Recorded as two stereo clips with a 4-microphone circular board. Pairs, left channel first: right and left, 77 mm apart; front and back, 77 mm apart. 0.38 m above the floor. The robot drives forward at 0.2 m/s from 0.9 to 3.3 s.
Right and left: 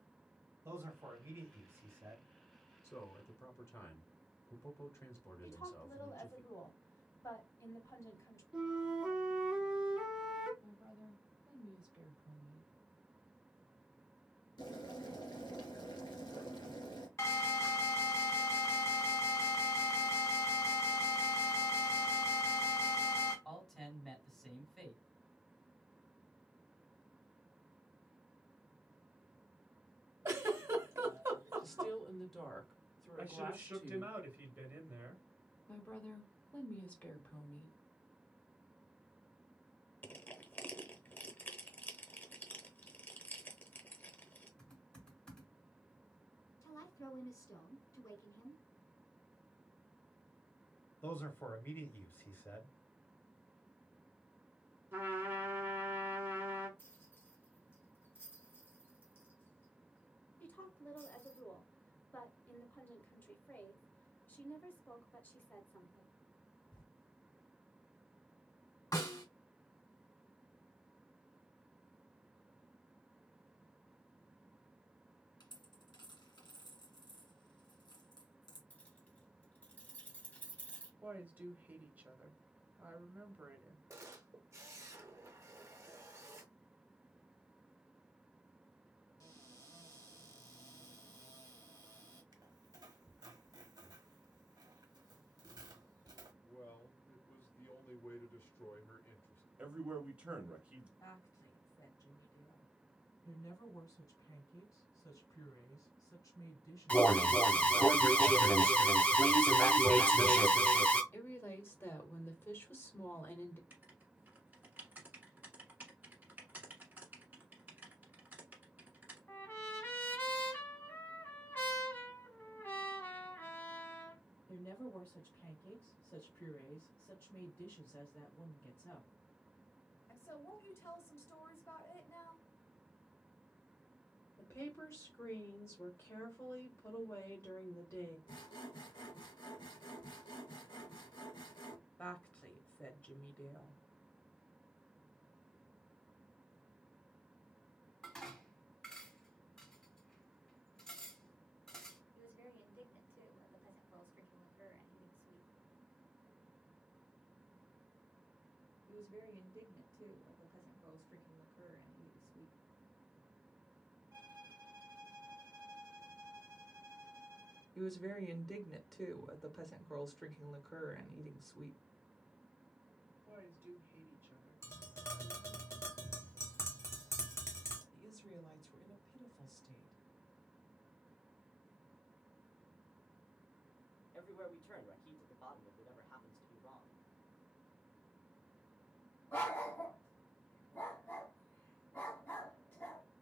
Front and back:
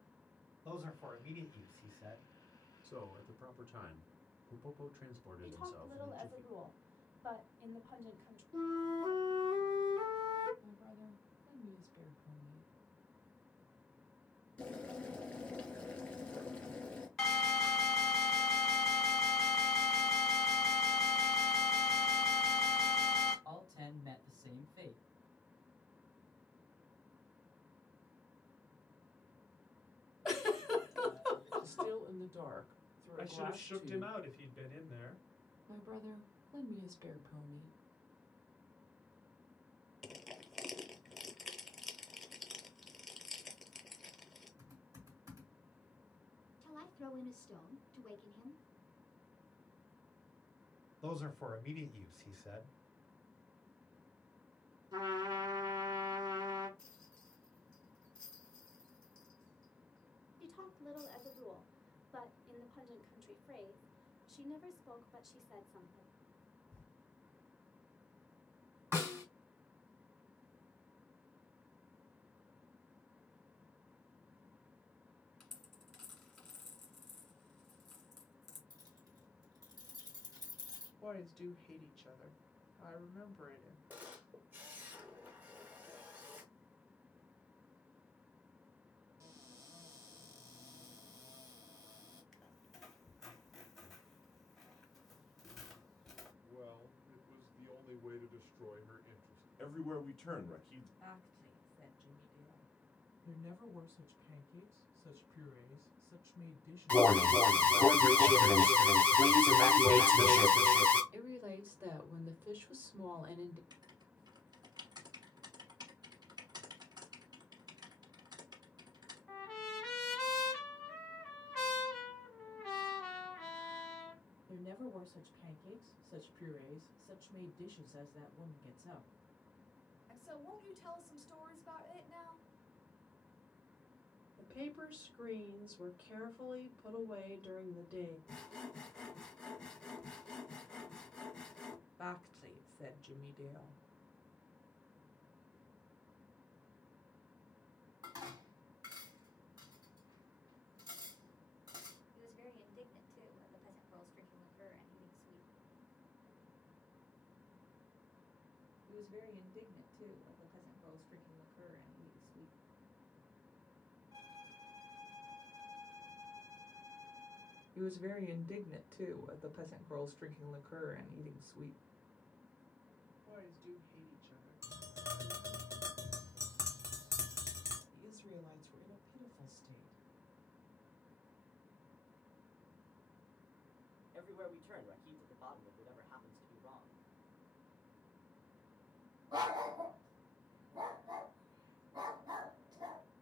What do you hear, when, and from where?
0.7 s a man speaking: 120° left, 1.7 m; by 2.2 s 130° left, 1.8 m
2.8 s a man speaking: 115° right, 1.2 m; by 6.4 s 125° right, 1.2 m
5.4 s a woman speaking: 120° right, 2.5 m
8.5 s a flute: 165° left, 1.1 m
10.6 s a woman speaking: 160° left, 1.5 m
14.6 s boiling: 75° right, 1.4 m
17.2 s an alarm: 85° right, 1.3 m
23.4 s a man speaking: 175° right, 1.6 m
30.2 s a giggle: 95° left, 1.2 m
31.6 s a woman speaking: 175° right, 1.2 m
33.2 s a man speaking: 110° left, 1.1 m
35.7 s a woman speaking: 150° right, 1.2 m
40.0 s crushing: 85° right, 0.6 m
44.6 s typing on a keyboard: 165° right, 1.4 m
46.6 s a woman speaking: 75° right, 1.2 m
51.0 s a man speaking: 95° right, 1.0 m
54.9 s a trumpet: 150° left, 1.1 m
56.8 s a rattle: 65° right, 0.9 m
60.4 s a woman speaking: 95° right, 0.8 m
66.7 s writing: 70° right, 0.5 m
68.9 s a snare drum: 125° right, 2 m
75.4 s a dropped coin: 85° right, 1.9 m
78.7 s keys jangling: 155° right, 1.6 m
81.0 s a woman speaking: 85° left, 0.8 m
83.9 s a camera shutter: 120° left, 0.8 m
89.2 s a cupboard door: 130° right, 1.1 m
92.3 s a squeak: 85° left, 0.9 m
96.4 s a man speaking: 130° right, 1.2 m
99.6 s a man speaking: 75° left, 0.8 m
101.0 s a woman speaking: 95° right, 2 m
103.2 s a woman speaking: 125° right, 2 m
106.9 s an alarm: 40° right, 0.5 m
111.1 s a woman speaking: 130° right, 1.0 m
113.7 s writing: 155° left, 1.2 m
119.3 s a trumpet: 80° right, 1.2 m
124.5 s a woman speaking: 135° right, 1.3 m
130.1 s a woman speaking: 95° right, 1.0 m
134.4 s a woman speaking: 120° right, 1.0 m
138.3 s sawing: 75° right, 0.6 m
142.0 s a woman speaking: 95° right, 0.9 m
148.0 s dishes clattering: 170° right, 1.3 m
152.2 s a woman speaking: 90° left, 1.5 m
158.9 s a woman speaking: 135° left, 1.3 m
164.1 s a violin: 145° left, 0.8 m
167.8 s a woman speaking: 170° right, 0.9 m
173.3 s a woman speaking: 140° left, 1.5 m
174.6 s tapping: 135° right, 0.9 m
177.9 s a woman speaking: 175° right, 1.6 m
184.1 s a man speaking: 145° right, 0.9 m
189.3 s a dog barking: 150° right, 0.9 m